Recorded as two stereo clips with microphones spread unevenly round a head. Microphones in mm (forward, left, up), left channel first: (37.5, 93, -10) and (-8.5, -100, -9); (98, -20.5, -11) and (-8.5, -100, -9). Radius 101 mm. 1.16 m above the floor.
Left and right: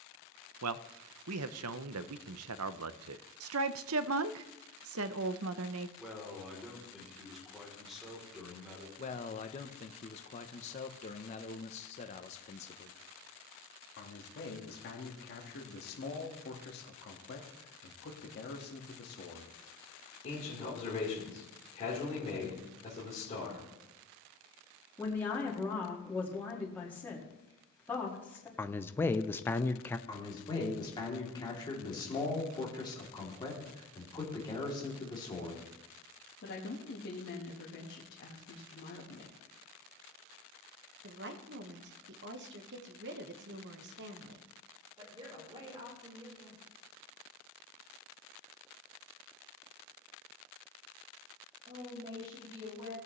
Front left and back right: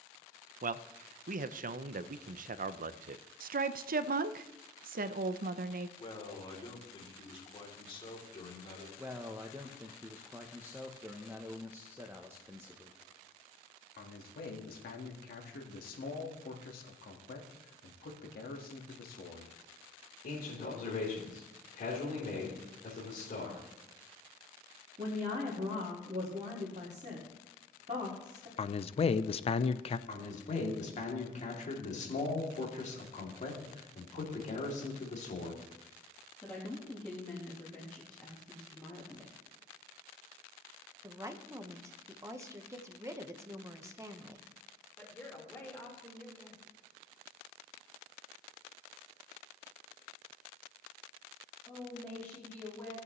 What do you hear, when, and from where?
0.6 s a man speaking: 120° right, 0.6 m
3.4 s a woman speaking: 130° right, 0.6 m
6.0 s a man speaking: 15° right, 3 m
9.0 s a man speaking: 135° left, 0.7 m
14.0 s a man speaking: 35° left, 1.7 m
20.2 s a man speaking: 20° left, 3.5 m
25.0 s a woman speaking: 160° left, 2 m
28.6 s a man speaking: straight ahead, 0.5 m
30.1 s a man speaking: 5° left, 3 m
36.4 s a woman speaking: 120° left, 1.4 m
41.0 s a woman speaking: 75° right, 1.2 m
45.0 s a woman speaking: 35° right, 4.5 m
51.7 s a woman speaking: 40° right, 3 m